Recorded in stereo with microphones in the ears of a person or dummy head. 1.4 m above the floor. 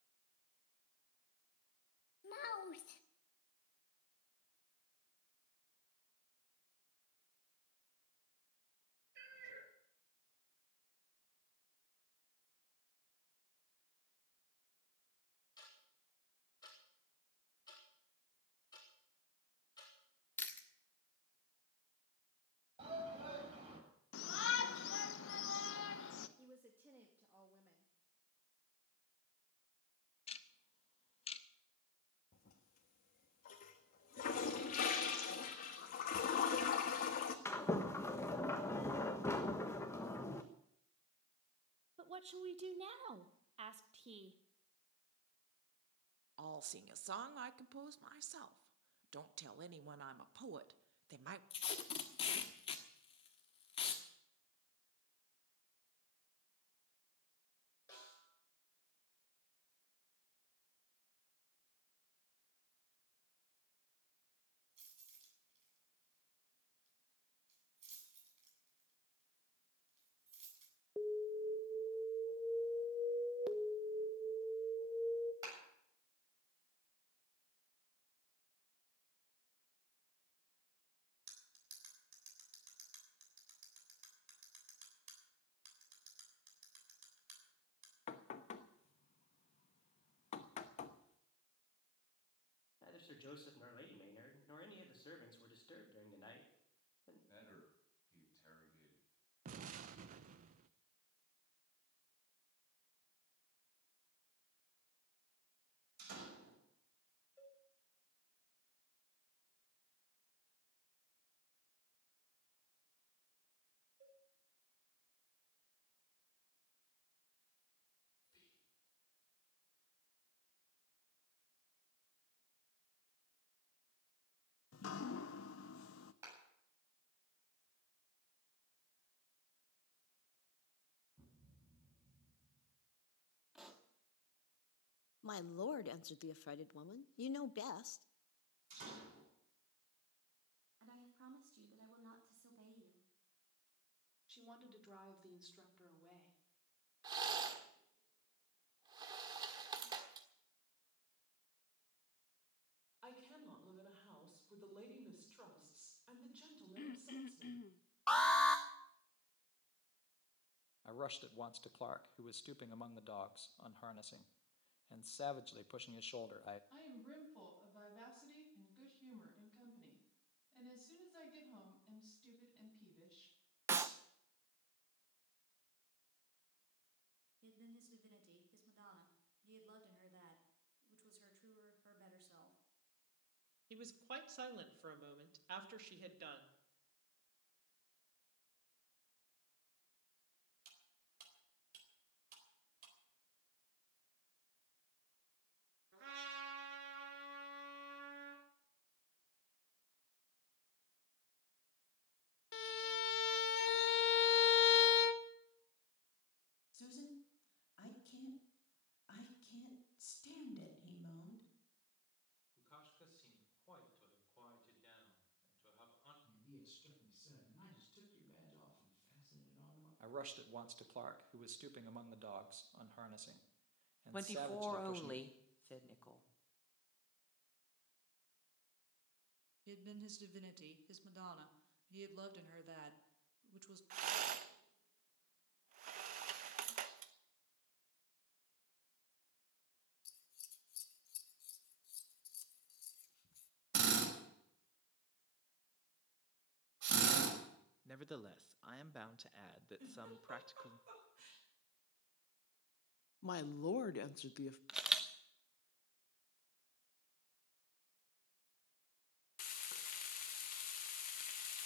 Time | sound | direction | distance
2.2 | a child speaking | 55° left (ahead or behind) | 1.2 m
9.2 | a cat meowing | 60° right (ahead or behind) | 5.5 m
15.6 | ticking | 25° left (ahead or behind) | 3.5 m
20.4 | chewing | 15° left (ahead or behind) | 1.3 m
22.8 | a shout | 30° right (ahead or behind) | 8 m
24.1 | a shout | 75° left (ahead or behind) | 1.1 m
26.4 | a woman speaking | 10° right (ahead or behind) | 2.5 m
30.3 | ticking | 30° left (ahead or behind) | 0.5 m
32.3 | a toilet flushing | 50° left (ahead or behind) | 1.4 m
37.5 | a sliding door | 15° left (ahead or behind) | 1.3 m
42.0 | a woman speaking | 35° right (ahead or behind) | 1.2 m
46.4 | a woman speaking | 65° right (ahead or behind) | 0.7 m
51.5 | tape being pulled | 30° left (ahead or behind) | 1.3 m
57.9 | a snare drum | 15° left (ahead or behind) | 9.5 m
64.8 | keys jangling | 35° right (ahead or behind) | 8 m
71.0 | an alarm | 5° right (ahead or behind) | 1.1 m
75.4 | a clap | 20° right (ahead or behind) | 8.5 m
81.3 | cutlery clinking | 40° right (ahead or behind) | 7.5 m
88.1 | knocking | 40° left (ahead or behind) | 1.0 m
92.8 | a man speaking | 25° left (ahead or behind) | 3 m
97.3 | a man speaking | 20° left (ahead or behind) | 7.5 m
99.5 | an explosion | 45° right (ahead or behind) | 0.7 m
106.0 | a door slam | 55° right (ahead or behind) | 5.5 m
107.4 | a cowbell | 15° left (ahead or behind) | 5.5 m
114.0 | a cowbell | 40° right (ahead or behind) | 6 m
118.2 | whispering | 25° left (ahead or behind) | 5.5 m
124.7 | dripping | 80° left | 0.7 m
126.2 | a clap | 15° right (ahead or behind) | 8 m
131.2 | a thud | 10° right (ahead or behind) | 3 m
133.6 | a pop | centre (ahead or behind) | 1.4 m
135.2 | a woman speaking | 85° left | 0.5 m
138.7 | a door slam | 40° right (ahead or behind) | 7.5 m
140.8 | a woman speaking | 75° right (ahead or behind) | 2 m
144.3 | a woman speaking | 5° right (ahead or behind) | 4.5 m
147.0 | a rattle | 20° right (ahead or behind) | 1.4 m
153.0 | a woman speaking | 5° right (ahead or behind) | 5.5 m
156.8 | throat clearing | 40° left (ahead or behind) | 0.6 m
158.1 | an alarm | 5° left (ahead or behind) | 2 m
160.8 | a man speaking | 35° left (ahead or behind) | 0.8 m
166.7 | a woman speaking | 5° left (ahead or behind) | 9.5 m
173.7 | a clap | 10° right (ahead or behind) | 0.5 m
177.4 | a woman speaking | 55° right (ahead or behind) | 3 m
183.7 | a woman speaking | 55° right (ahead or behind) | 2.5 m
190.7 | cutlery clinking | 50° right (ahead or behind) | 3.5 m
195.9 | a trumpet | 65° right (ahead or behind) | 4.5 m
202.5 | a violin | 70° left (ahead or behind) | 1.0 m
206.7 | a woman speaking | 65° left (ahead or behind) | 3 m
212.6 | a man speaking | 10° left (ahead or behind) | 5.5 m
216.2 | a man speaking | 30° left (ahead or behind) | 6.5 m
220.0 | a man speaking | 45° right (ahead or behind) | 1.4 m
224.1 | a woman speaking | 10° left (ahead or behind) | 1.5 m
229.7 | a woman speaking | 60° right (ahead or behind) | 1.9 m
233.9 | a rattle | 45° right (ahead or behind) | 0.8 m
240.1 | scissors | 60° left (ahead or behind) | 0.7 m
243.7 | a drill | 70° right (ahead or behind) | 5 m
247.8 | a man speaking | centre (ahead or behind) | 0.6 m
249.8 | a giggle | 45° right (ahead or behind) | 5 m
253.2 | a woman speaking | 60° left (ahead or behind) | 0.7 m
254.7 | a camera shutter | centre (ahead or behind) | 1.0 m
259.4 | frying | 50° left (ahead or behind) | 1.4 m